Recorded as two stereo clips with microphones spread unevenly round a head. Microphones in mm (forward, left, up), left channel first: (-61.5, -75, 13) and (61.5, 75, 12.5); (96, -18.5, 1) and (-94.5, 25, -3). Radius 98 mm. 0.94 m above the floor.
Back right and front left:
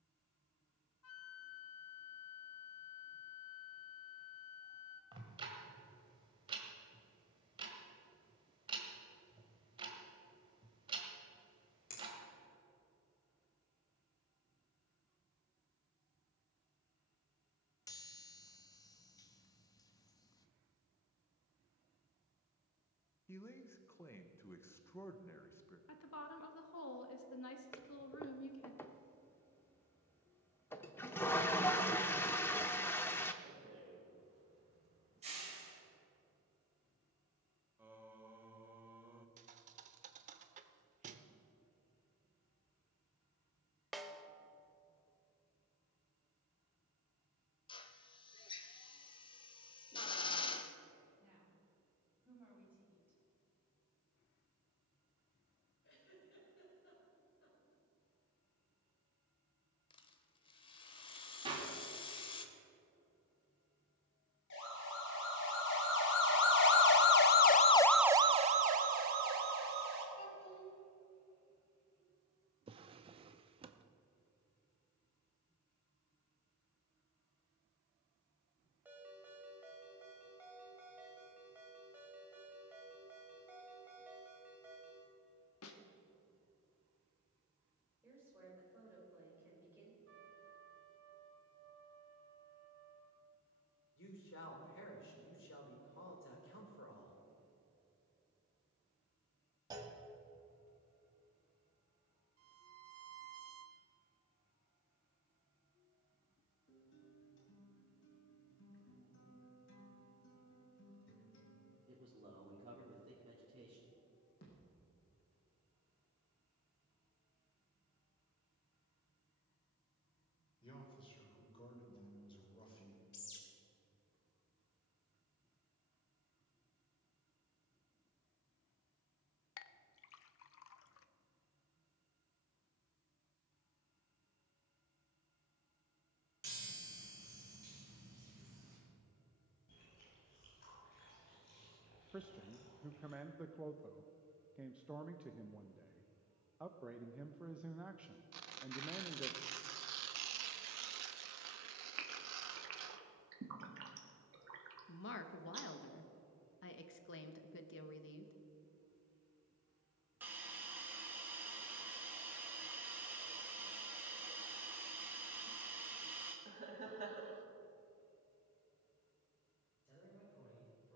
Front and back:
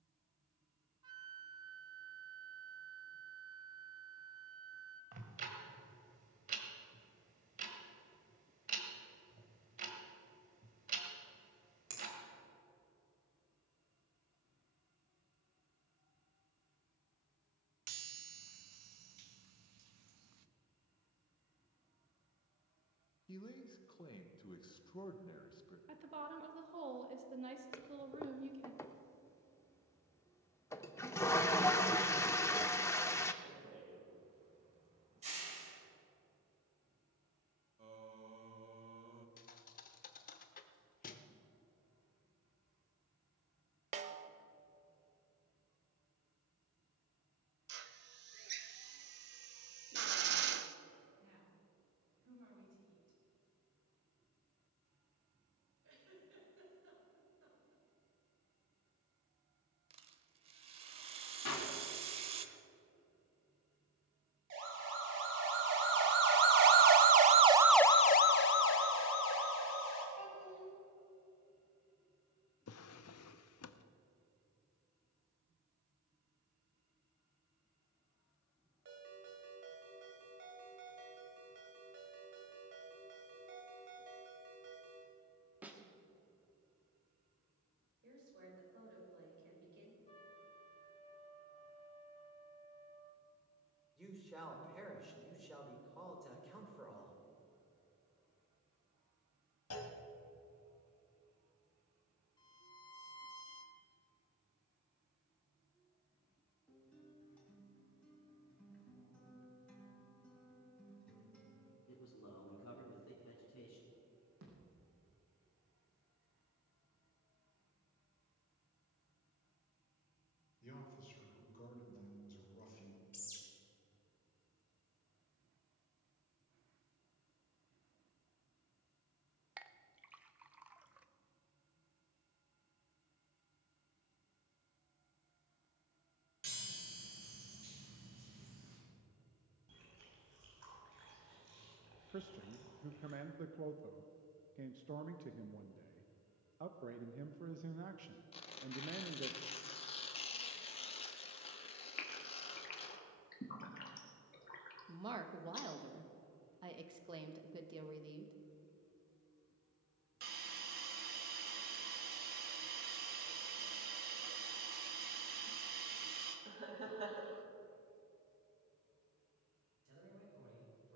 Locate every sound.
1.0 s a flute: 125° right, 1.0 m
5.1 s ticking: 115° left, 1.7 m
11.9 s a finger snap: 175° right, 3 m
17.9 s a chime: 155° left, 0.6 m
23.3 s a man speaking: 60° right, 0.8 m
25.9 s a woman speaking: 135° right, 1.4 m
27.7 s a toilet flushing: 65° right, 0.5 m
33.4 s a rattle: 110° left, 3.5 m
37.8 s singing: 125° left, 0.7 m
39.4 s a thud: 10° left, 0.7 m
43.9 s a snare drum: 140° left, 0.7 m
47.7 s a drill: 170° left, 0.7 m
51.2 s a woman speaking: 130° left, 5.5 m
55.8 s a giggle: 170° right, 4.5 m
59.9 s a rattle: 165° right, 0.7 m
61.5 s a clap: 15° right, 3 m
64.5 s a siren: 160° right, 3 m; by 70.1 s 10° left, 2 m
70.2 s a child speaking: 70° right, 3.5 m
72.7 s a drawer: 15° right, 0.5 m
78.8 s a ringtone: 130° left, 2.5 m
85.6 s a snare drum: 110° right, 1.2 m
88.0 s a woman speaking: 130° left, 5 m
90.1 s a trumpet: 45° left, 2 m
94.0 s a man speaking: 105° right, 3 m
99.7 s a clunk: 20° right, 1.7 m
102.4 s a violin: 55° left, 1.5 m
106.7 s a guitar: 95° right, 3 m
111.9 s a man speaking: straight ahead, 2.5 m
114.4 s a thud: 170° right, 3.5 m
120.6 s a man speaking: 65° right, 3 m
123.1 s a bird: 95° right, 3 m
129.6 s a clink: 110° right, 0.5 m
136.4 s a chime: 125° left, 5.5 m
139.7 s chewing: 175° right, 6 m
142.1 s a man speaking: 135° left, 0.5 m
148.3 s tearing paper: 50° left, 0.8 m
152.0 s a gasp: 35° left, 1.6 m
154.9 s a woman speaking: 130° right, 1.0 m
160.2 s a hiss: 130° left, 1.5 m
166.4 s laughter: 105° left, 1.6 m
169.8 s a man speaking: 150° left, 3.5 m